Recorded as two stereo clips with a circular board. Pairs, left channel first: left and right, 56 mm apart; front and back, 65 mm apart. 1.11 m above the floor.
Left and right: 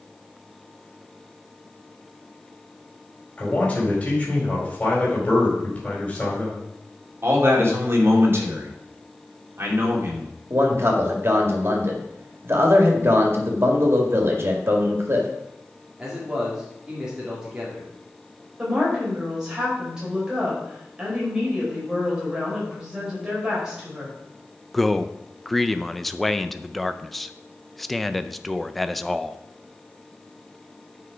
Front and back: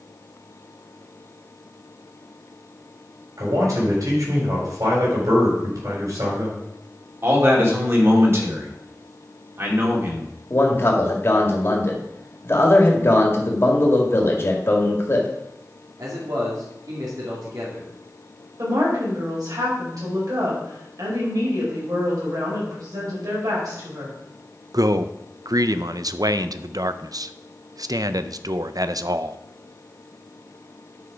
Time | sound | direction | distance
3.4 | a man speaking | 160° left | 4.5 m
7.2 | a man speaking | 135° right | 3 m
10.5 | a man speaking | 50° right | 2 m
16.0 | a man speaking | 165° right | 2.5 m
18.6 | a woman speaking | 165° right | 5 m
24.7 | a man speaking | 175° left | 0.5 m